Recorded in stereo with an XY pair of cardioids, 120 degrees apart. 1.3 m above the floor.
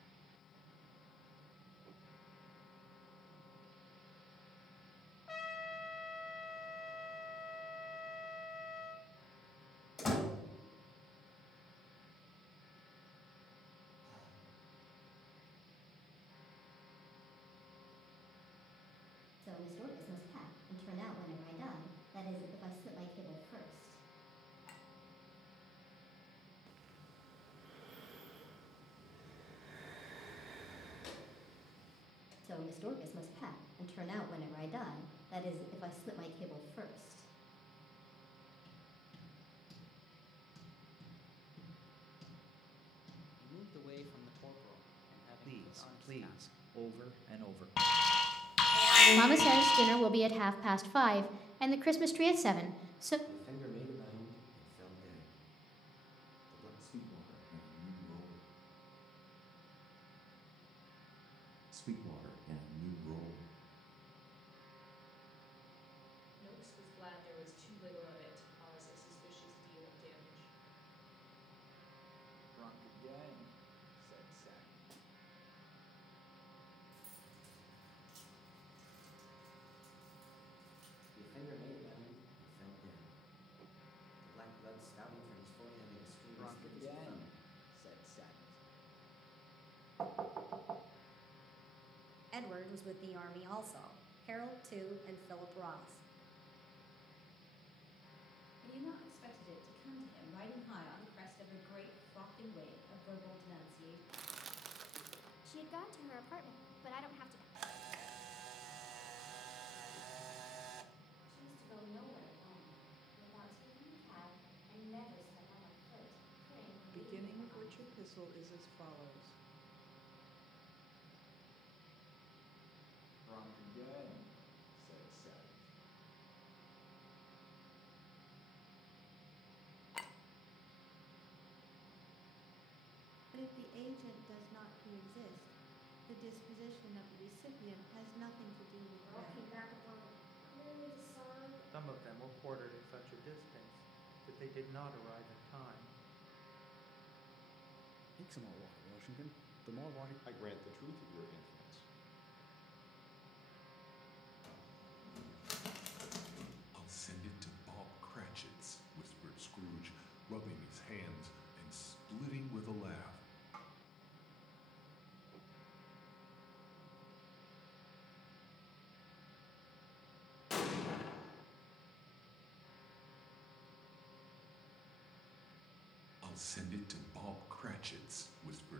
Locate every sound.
5.3 s a trumpet: 25° left, 1.5 m
10.0 s a door slam: 30° left, 4.5 m
14.0 s breathing: 35° right, 1.8 m
19.4 s a woman speaking: 25° right, 1.7 m
24.6 s a clink: 60° left, 1.4 m
26.7 s breathing: 45° right, 1.4 m
31.0 s a microwave: 65° left, 1.4 m
32.4 s a woman speaking: 15° left, 1.6 m
38.6 s tapping: 5° left, 4.5 m
43.4 s a man speaking: 65° left, 0.6 m
45.5 s a man speaking: 55° right, 0.6 m
47.8 s an alarm: 50° left, 1.1 m
49.2 s a woman speaking: 10° right, 0.7 m
53.3 s a man speaking: 15° right, 2.5 m
56.8 s a man speaking: 55° left, 1.4 m
61.7 s a man speaking: 70° right, 0.8 m
66.4 s a woman speaking: 10° left, 2.5 m
72.6 s a man speaking: 55° right, 0.9 m
74.9 s a snare drum: 25° right, 1.2 m
76.9 s keys jangling: 65° right, 3.5 m
81.2 s a man speaking: 10° left, 2 m
86.4 s a man speaking: 50° left, 0.9 m
90.0 s knocking: 40° right, 0.6 m
92.3 s a woman speaking: 35° right, 0.9 m
98.6 s a woman speaking: 40° left, 2.5 m
104.1 s crushing: 40° right, 0.5 m
105.5 s a woman speaking: 50° left, 0.6 m
107.5 s a camera shutter: 70° right, 0.6 m
111.3 s a woman speaking: 45° left, 3.5 m
116.8 s a woman speaking: 50° right, 0.8 m
123.2 s a man speaking: 55° left, 1.5 m
129.9 s a clink: 25° left, 0.6 m
133.3 s a woman speaking: 60° right, 1.0 m
139.0 s a woman speaking: 15° right, 2.5 m
141.7 s a man speaking: 50° right, 0.9 m
148.2 s a man speaking: 25° right, 0.6 m
150.2 s a man speaking: 35° left, 1.0 m
154.4 s a cupboard door: 40° left, 1.3 m
156.7 s a man speaking: 30° left, 1.0 m
163.5 s a snare drum: 60° right, 2.5 m
170.5 s an explosion: 40° left, 0.7 m
176.2 s a man speaking: 30° right, 1.1 m